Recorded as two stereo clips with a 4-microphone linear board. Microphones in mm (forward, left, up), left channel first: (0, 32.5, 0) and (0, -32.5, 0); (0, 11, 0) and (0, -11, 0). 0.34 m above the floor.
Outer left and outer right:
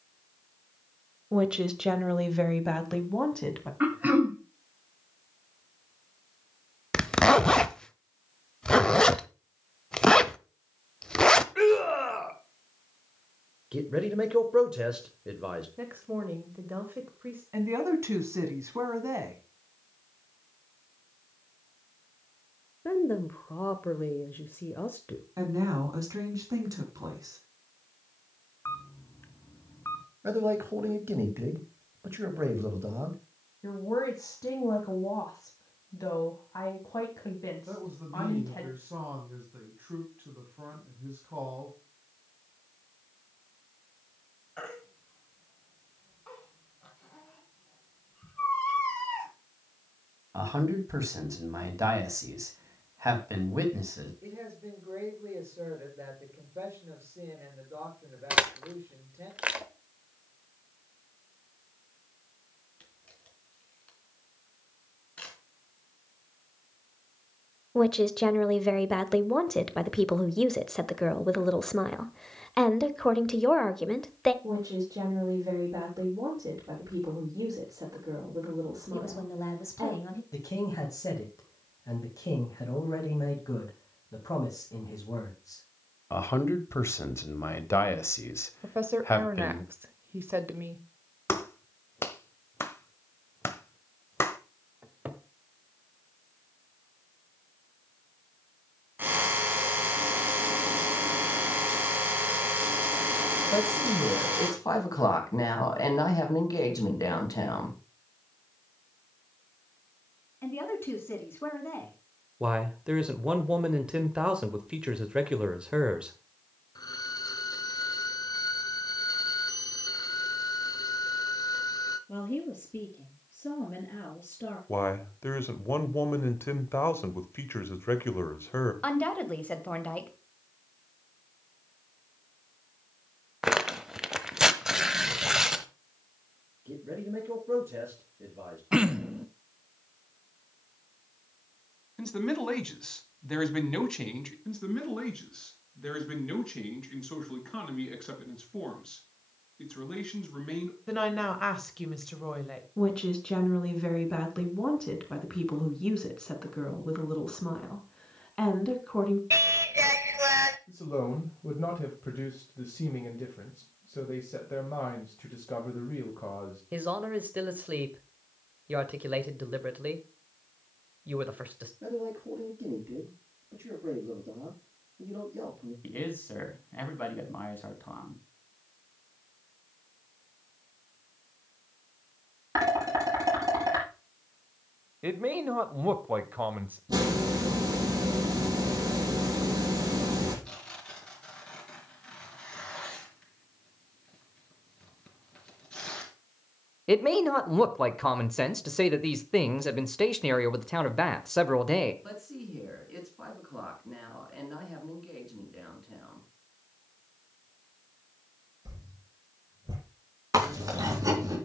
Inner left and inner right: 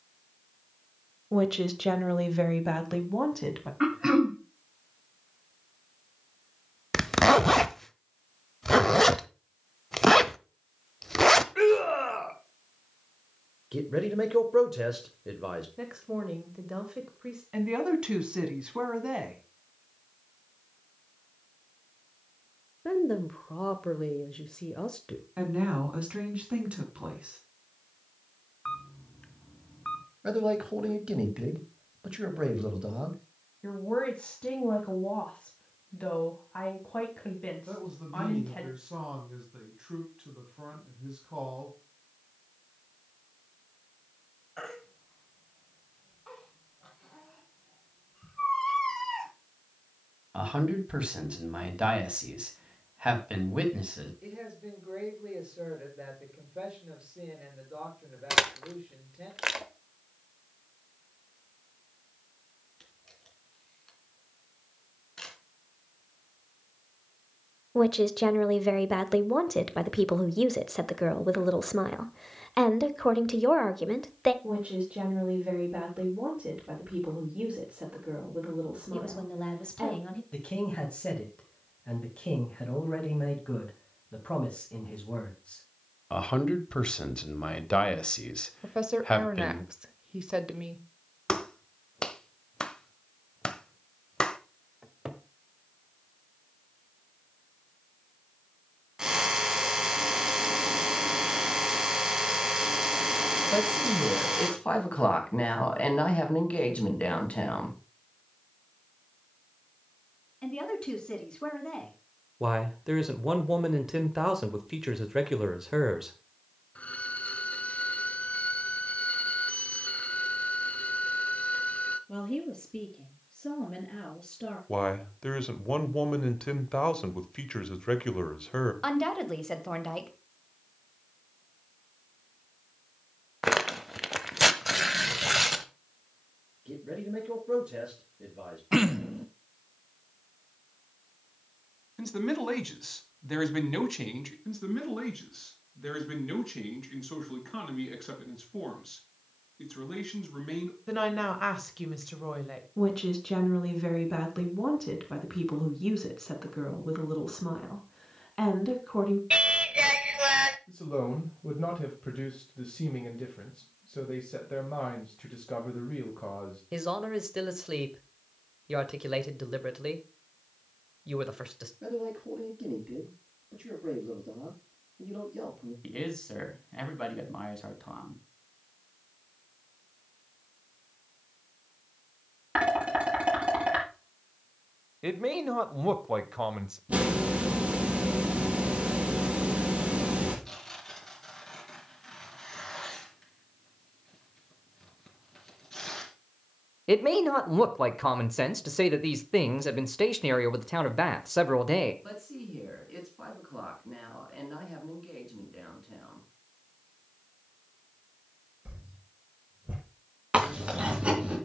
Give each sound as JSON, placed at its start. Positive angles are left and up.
{"t": 1.3, "sound": "a woman speaking", "side_deg": -20, "distance_m": 1.4}
{"t": 3.8, "sound": "throat clearing", "side_deg": -25, "distance_m": 1.9}
{"t": 6.9, "sound": "a zipper", "side_deg": 10, "distance_m": 0.6}
{"t": 11.6, "sound": "a scream", "side_deg": 0, "distance_m": 1.4}
{"t": 13.7, "sound": "a man speaking", "side_deg": -15, "distance_m": 1.5}
{"t": 15.8, "sound": "a woman speaking", "side_deg": -35, "distance_m": 1.7}
{"t": 17.5, "sound": "a woman speaking", "side_deg": -45, "distance_m": 2.5}
{"t": 22.9, "sound": "a woman speaking", "side_deg": 30, "distance_m": 0.9}
{"t": 25.4, "sound": "a woman speaking", "side_deg": -65, "distance_m": 4.0}
{"t": 28.6, "sound": "a camera shutter", "side_deg": 35, "distance_m": 1.3}
{"t": 30.2, "sound": "a man speaking", "side_deg": -40, "distance_m": 2.5}
{"t": 33.6, "sound": "a woman speaking", "side_deg": 60, "distance_m": 2.5}
{"t": 37.7, "sound": "a man speaking", "side_deg": -35, "distance_m": 2.5}
{"t": 44.6, "sound": "a baby crying", "side_deg": 15, "distance_m": 5.0}
{"t": 50.3, "sound": "a man speaking", "side_deg": -50, "distance_m": 3.0}
{"t": 54.2, "sound": "a man speaking", "side_deg": -40, "distance_m": 7.0}
{"t": 58.3, "sound": "crushing", "side_deg": -20, "distance_m": 1.0}
{"t": 62.8, "sound": "a camera shutter", "side_deg": 20, "distance_m": 3.0}
{"t": 67.8, "sound": "a woman speaking", "side_deg": 5, "distance_m": 0.9}
{"t": 74.4, "sound": "a woman speaking", "side_deg": -55, "distance_m": 6.5}
{"t": 78.9, "sound": "a woman speaking", "side_deg": 45, "distance_m": 1.8}
{"t": 80.3, "sound": "a man speaking", "side_deg": 55, "distance_m": 2.5}
{"t": 86.1, "sound": "a man speaking", "side_deg": 40, "distance_m": 1.3}
{"t": 88.6, "sound": "a woman speaking", "side_deg": -40, "distance_m": 1.2}
{"t": 91.3, "sound": "a clap", "side_deg": 35, "distance_m": 1.3}
{"t": 94.8, "sound": "a cupboard door", "side_deg": -25, "distance_m": 1.2}
{"t": 99.0, "sound": "a drill", "side_deg": -30, "distance_m": 2.5}
{"t": 103.5, "sound": "a woman speaking", "side_deg": 60, "distance_m": 3.0}
{"t": 110.4, "sound": "a woman speaking", "side_deg": 35, "distance_m": 4.5}
{"t": 112.4, "sound": "a man speaking", "side_deg": -15, "distance_m": 1.3}
{"t": 116.8, "sound": "a violin", "side_deg": 80, "distance_m": 0.8}
{"t": 122.1, "sound": "a woman speaking", "side_deg": 25, "distance_m": 5.0}
{"t": 124.7, "sound": "a man speaking", "side_deg": 35, "distance_m": 1.2}
{"t": 128.8, "sound": "a woman speaking", "side_deg": 20, "distance_m": 2.0}
{"t": 133.4, "sound": "tearing paper", "side_deg": -10, "distance_m": 1.0}
{"t": 136.7, "sound": "a man speaking", "side_deg": -45, "distance_m": 6.0}
{"t": 138.7, "sound": "throat clearing", "side_deg": -15, "distance_m": 0.7}
{"t": 142.0, "sound": "a man speaking", "side_deg": 10, "distance_m": 1.9}
{"t": 144.4, "sound": "a man speaking", "side_deg": 10, "distance_m": 4.0}
{"t": 150.9, "sound": "a woman speaking", "side_deg": 5, "distance_m": 1.9}
{"t": 152.8, "sound": "a woman speaking", "side_deg": 10, "distance_m": 3.5}
{"t": 159.3, "sound": "singing", "side_deg": -50, "distance_m": 0.6}
{"t": 160.7, "sound": "a man speaking", "side_deg": 35, "distance_m": 2.0}
{"t": 166.7, "sound": "a man speaking", "side_deg": -25, "distance_m": 1.4}
{"t": 171.8, "sound": "a man speaking", "side_deg": -40, "distance_m": 6.5}
{"t": 175.8, "sound": "a man speaking", "side_deg": 30, "distance_m": 3.0}
{"t": 182.6, "sound": "dishes clattering", "side_deg": -65, "distance_m": 6.0}
{"t": 185.0, "sound": "a man speaking", "side_deg": -30, "distance_m": 1.2}
{"t": 186.9, "sound": "a hiss", "side_deg": -85, "distance_m": 5.0}
{"t": 190.4, "sound": "tearing paper", "side_deg": 15, "distance_m": 4.0}
{"t": 196.9, "sound": "a man speaking", "side_deg": 5, "distance_m": 0.9}
{"t": 202.0, "sound": "a woman speaking", "side_deg": -5, "distance_m": 5.0}
{"t": 208.7, "sound": "a whoosh", "side_deg": -80, "distance_m": 5.5}
{"t": 210.3, "sound": "chewing", "side_deg": -60, "distance_m": 4.5}